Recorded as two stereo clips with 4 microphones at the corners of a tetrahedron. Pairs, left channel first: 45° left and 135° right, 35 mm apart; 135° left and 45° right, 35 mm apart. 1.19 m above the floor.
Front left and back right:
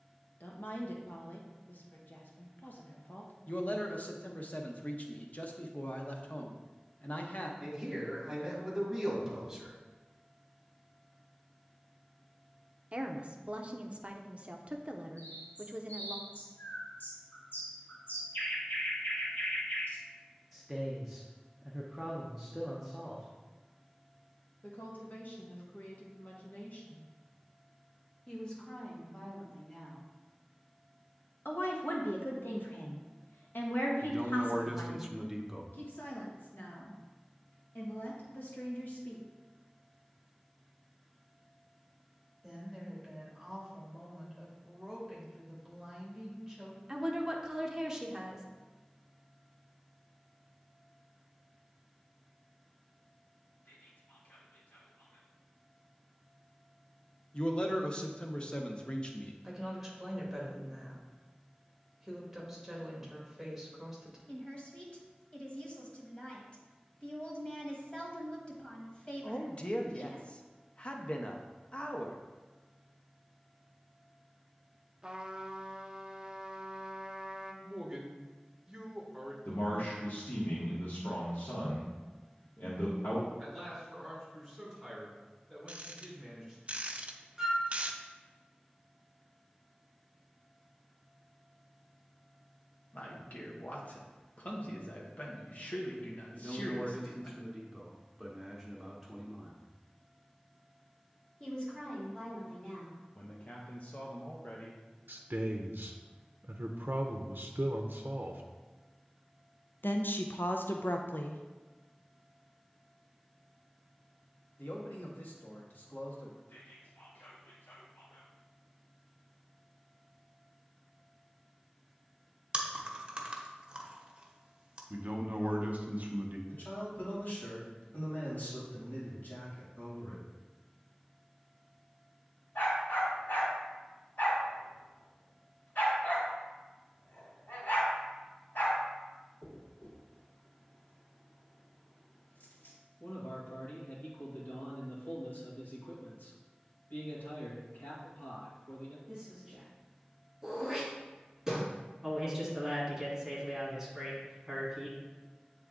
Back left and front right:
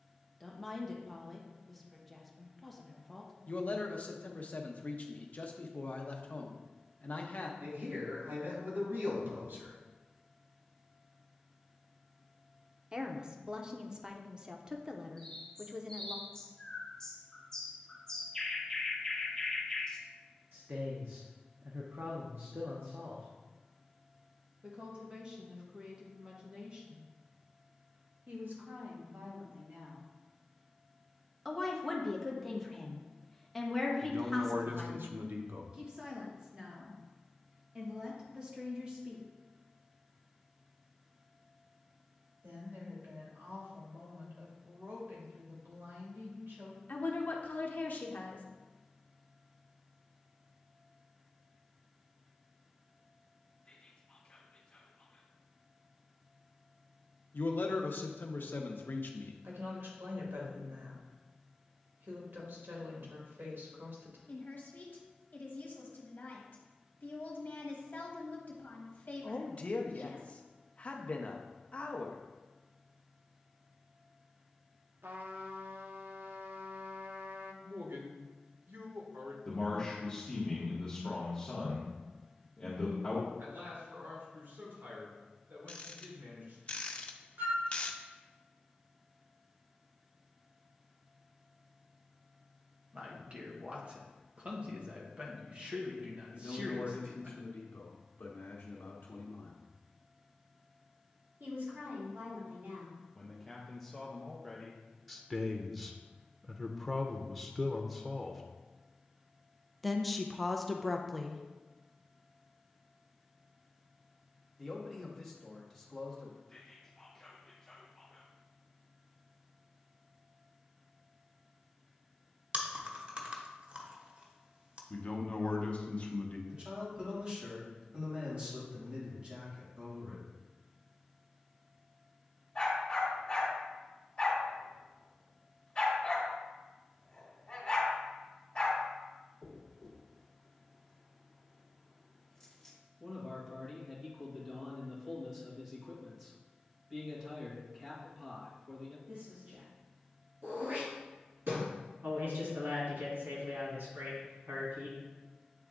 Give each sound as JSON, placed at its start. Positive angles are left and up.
{"t": 0.4, "sound": "a woman speaking", "azimuth_deg": 45, "distance_m": 1.0}
{"t": 3.5, "sound": "a man speaking", "azimuth_deg": 85, "distance_m": 0.8}
{"t": 7.6, "sound": "a man speaking", "azimuth_deg": -55, "distance_m": 2.0}
{"t": 12.9, "sound": "a woman speaking", "azimuth_deg": -105, "distance_m": 0.6}
{"t": 15.2, "sound": "a bird", "azimuth_deg": 55, "distance_m": 1.5}
{"t": 20.5, "sound": "a man speaking", "azimuth_deg": -45, "distance_m": 0.8}
{"t": 24.6, "sound": "a woman speaking", "azimuth_deg": 15, "distance_m": 1.5}
{"t": 28.3, "sound": "a woman speaking", "azimuth_deg": -20, "distance_m": 1.7}
{"t": 31.4, "sound": "a woman speaking", "azimuth_deg": 40, "distance_m": 1.2}
{"t": 34.0, "sound": "a man speaking", "azimuth_deg": -50, "distance_m": 0.8}
{"t": 35.7, "sound": "a woman speaking", "azimuth_deg": 15, "distance_m": 1.7}
{"t": 42.4, "sound": "a woman speaking", "azimuth_deg": -45, "distance_m": 2.5}
{"t": 46.9, "sound": "a woman speaking", "azimuth_deg": 150, "distance_m": 0.9}
{"t": 53.6, "sound": "whispering", "azimuth_deg": 70, "distance_m": 1.4}
{"t": 57.3, "sound": "a man speaking", "azimuth_deg": 105, "distance_m": 0.8}
{"t": 59.4, "sound": "a woman speaking", "azimuth_deg": -50, "distance_m": 1.8}
{"t": 64.3, "sound": "a woman speaking", "azimuth_deg": 95, "distance_m": 1.2}
{"t": 69.2, "sound": "a man speaking", "azimuth_deg": 95, "distance_m": 0.7}
{"t": 75.0, "sound": "a trumpet", "azimuth_deg": -65, "distance_m": 0.6}
{"t": 77.6, "sound": "a man speaking", "azimuth_deg": -55, "distance_m": 1.2}
{"t": 79.5, "sound": "a man speaking", "azimuth_deg": 65, "distance_m": 1.3}
{"t": 83.4, "sound": "a man speaking", "azimuth_deg": -35, "distance_m": 3.0}
{"t": 85.7, "sound": "a rattle", "azimuth_deg": 180, "distance_m": 0.6}
{"t": 87.4, "sound": "a flute", "azimuth_deg": -60, "distance_m": 1.1}
{"t": 92.9, "sound": "a man speaking", "azimuth_deg": 5, "distance_m": 1.3}
{"t": 96.3, "sound": "a man speaking", "azimuth_deg": 140, "distance_m": 0.8}
{"t": 101.4, "sound": "a woman speaking", "azimuth_deg": -25, "distance_m": 3.0}
{"t": 103.2, "sound": "a man speaking", "azimuth_deg": 50, "distance_m": 0.7}
{"t": 105.1, "sound": "a man speaking", "azimuth_deg": -140, "distance_m": 0.5}
{"t": 109.8, "sound": "a woman speaking", "azimuth_deg": 45, "distance_m": 0.5}
{"t": 114.6, "sound": "a man speaking", "azimuth_deg": 45, "distance_m": 1.6}
{"t": 116.5, "sound": "whispering", "azimuth_deg": 55, "distance_m": 0.6}
{"t": 122.5, "sound": "chewing", "azimuth_deg": -85, "distance_m": 1.0}
{"t": 124.9, "sound": "a man speaking", "azimuth_deg": -175, "distance_m": 0.9}
{"t": 126.5, "sound": "a man speaking", "azimuth_deg": 15, "distance_m": 2.5}
{"t": 132.6, "sound": "a dog barking", "azimuth_deg": 65, "distance_m": 2.5}
{"t": 139.4, "sound": "a dropped coin", "azimuth_deg": 55, "distance_m": 1.7}
{"t": 143.0, "sound": "a man speaking", "azimuth_deg": 30, "distance_m": 1.9}
{"t": 149.1, "sound": "a woman speaking", "azimuth_deg": -55, "distance_m": 2.0}
{"t": 150.4, "sound": "throat clearing", "azimuth_deg": -55, "distance_m": 3.0}
{"t": 152.0, "sound": "a man speaking", "azimuth_deg": -55, "distance_m": 2.5}